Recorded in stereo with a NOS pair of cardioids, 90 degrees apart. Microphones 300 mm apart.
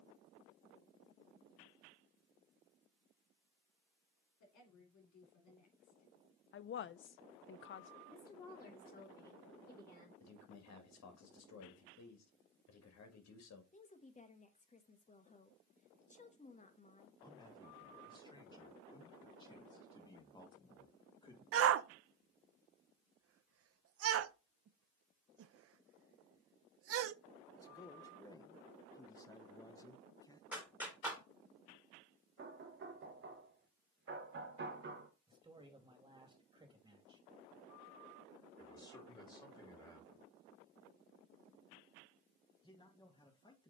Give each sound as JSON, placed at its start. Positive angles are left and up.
{"t": 4.4, "sound": "a woman speaking", "azimuth_deg": 65, "distance_m": 3.0}
{"t": 6.5, "sound": "a woman speaking", "azimuth_deg": 40, "distance_m": 0.5}
{"t": 8.1, "sound": "a woman speaking", "azimuth_deg": 30, "distance_m": 4.0}
{"t": 10.2, "sound": "a man speaking", "azimuth_deg": 60, "distance_m": 2.0}
{"t": 13.7, "sound": "a woman speaking", "azimuth_deg": 25, "distance_m": 1.3}
{"t": 17.2, "sound": "a man speaking", "azimuth_deg": 15, "distance_m": 2.0}
{"t": 21.5, "sound": "a shout", "azimuth_deg": -50, "distance_m": 0.7}
{"t": 27.6, "sound": "a man speaking", "azimuth_deg": 10, "distance_m": 0.7}
{"t": 30.5, "sound": "a clap", "azimuth_deg": -5, "distance_m": 2.0}
{"t": 32.4, "sound": "knocking", "azimuth_deg": -40, "distance_m": 1.4}
{"t": 35.3, "sound": "a man speaking", "azimuth_deg": -15, "distance_m": 2.0}
{"t": 38.6, "sound": "a man speaking", "azimuth_deg": 10, "distance_m": 2.5}
{"t": 42.6, "sound": "a man speaking", "azimuth_deg": 15, "distance_m": 1.9}